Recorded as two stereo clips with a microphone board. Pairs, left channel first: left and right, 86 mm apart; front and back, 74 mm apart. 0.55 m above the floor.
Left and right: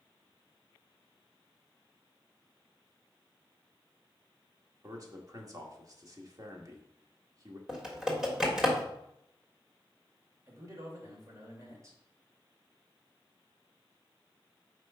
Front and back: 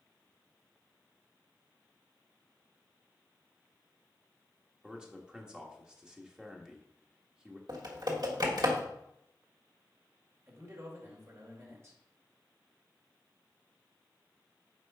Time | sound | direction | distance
4.8 | a man speaking | 105° right | 1.2 m
7.7 | typing on a keyboard | 170° right | 1.5 m
10.5 | a man speaking | 135° right | 2.5 m